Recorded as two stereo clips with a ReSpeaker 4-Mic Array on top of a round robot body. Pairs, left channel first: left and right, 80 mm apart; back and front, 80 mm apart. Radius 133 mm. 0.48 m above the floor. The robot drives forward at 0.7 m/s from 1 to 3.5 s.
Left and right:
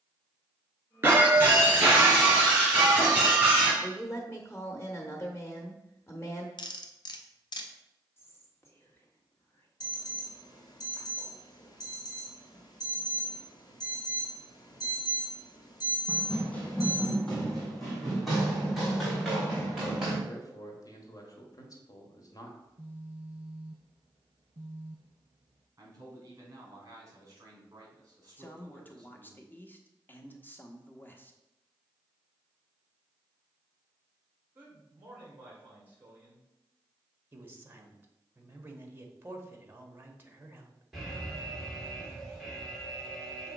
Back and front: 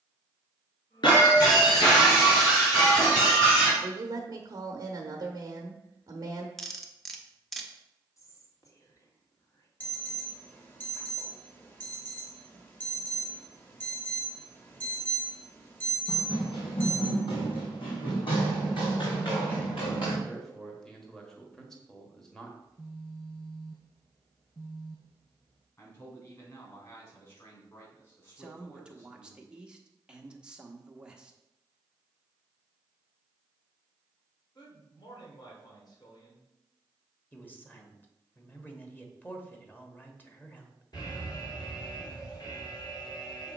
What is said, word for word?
Will you let me call in another man? A man. Therefore, the intellectual principle is not. I'm told that even now my eyes have a strange brightness, a swift Some were to watch and... the east, and some the west. Good morning, my fine scullion. He was silent, remembering that he had forfeited all right to her help.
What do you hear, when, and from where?
1.0 s breaking glass: 150° right, 3 m; by 3.7 s 160° right, 5 m
3.8 s a woman speaking: 35° left, 1.0 m
6.6 s cutlery clinking: 95° left, 0.9 m
8.2 s whispering: 140° left, 2 m
9.8 s an alarm: 115° left, 2 m
16.1 s running footsteps: 160° left, 1.4 m; by 20.1 s 170° right, 3.5 m
20.2 s a man speaking: 95° left, 1.6 m
22.6 s a phone buzzing: 130° right, 2 m
25.8 s a man speaking: 135° right, 3 m
28.4 s a man speaking: 65° left, 1.1 m
34.5 s a man speaking: 150° right, 2.5 m
37.3 s a man speaking: 130° right, 1.4 m
40.9 s an alarm: 175° right, 3 m